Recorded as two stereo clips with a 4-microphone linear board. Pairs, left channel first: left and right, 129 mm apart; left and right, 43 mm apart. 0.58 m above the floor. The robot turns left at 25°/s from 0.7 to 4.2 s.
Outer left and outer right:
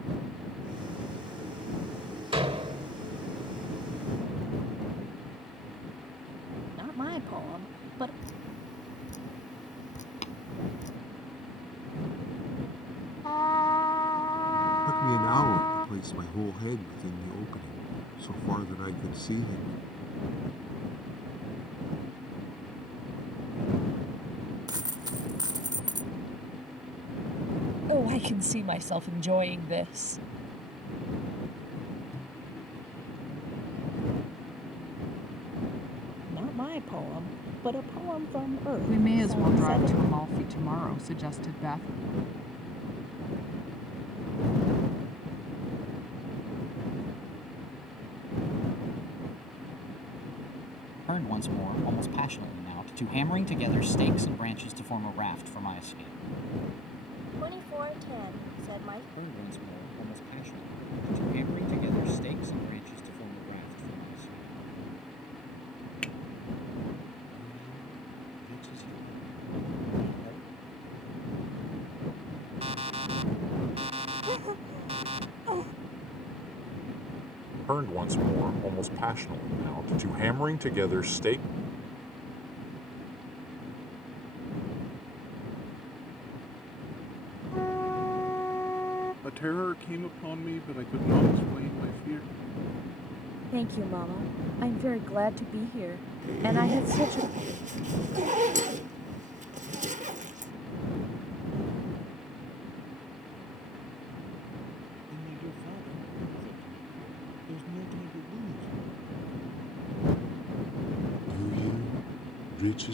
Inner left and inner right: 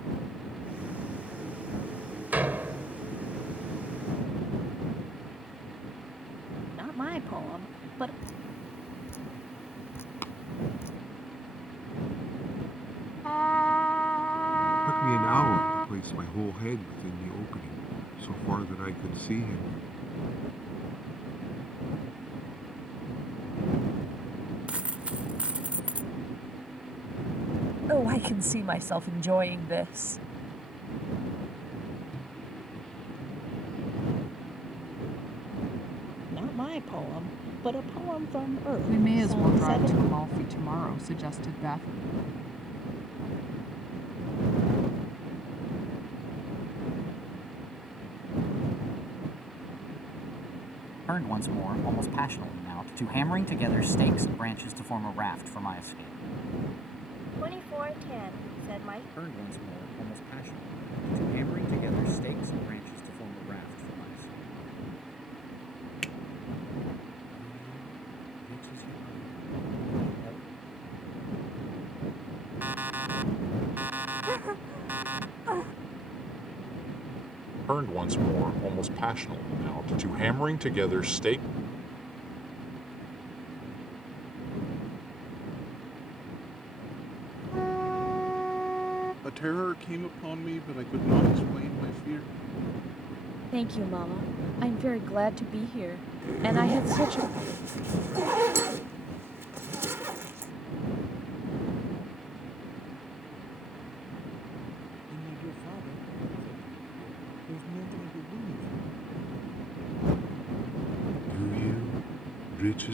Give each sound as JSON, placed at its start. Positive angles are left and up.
{"t": 2.3, "sound": "a door slam", "side_deg": -45}
{"t": 6.7, "sound": "a woman speaking", "side_deg": -35}
{"t": 8.2, "sound": "dripping", "side_deg": 75}
{"t": 10.2, "sound": "tapping", "side_deg": 65}
{"t": 13.2, "sound": "a trumpet", "side_deg": 35}
{"t": 14.9, "sound": "a man speaking", "side_deg": 35}
{"t": 24.7, "sound": "a dropped coin", "side_deg": -30}
{"t": 27.9, "sound": "a woman speaking", "side_deg": -75}
{"t": 32.1, "sound": "a microwave", "side_deg": 20}
{"t": 36.3, "sound": "a woman speaking", "side_deg": -15}
{"t": 38.9, "sound": "a woman speaking", "side_deg": 0}
{"t": 51.1, "sound": "a man speaking", "side_deg": 75}
{"t": 57.4, "sound": "a woman speaking", "side_deg": -35}
{"t": 59.2, "sound": "a man speaking", "side_deg": 75}
{"t": 66.0, "sound": "a finger snap", "side_deg": 10}
{"t": 67.3, "sound": "a man speaking", "side_deg": 65}
{"t": 72.6, "sound": "an alarm clock", "side_deg": -55}
{"t": 74.3, "sound": "a gasp", "side_deg": -55}
{"t": 77.7, "sound": "a man speaking", "side_deg": -20}
{"t": 87.5, "sound": "a flute", "side_deg": 20}
{"t": 89.2, "sound": "a man speaking", "side_deg": 15}
{"t": 93.5, "sound": "a woman speaking", "side_deg": -20}
{"t": 96.2, "sound": "a zipper", "side_deg": -80}
{"t": 105.1, "sound": "a man speaking", "side_deg": -70}
{"t": 111.3, "sound": "a man speaking", "side_deg": 50}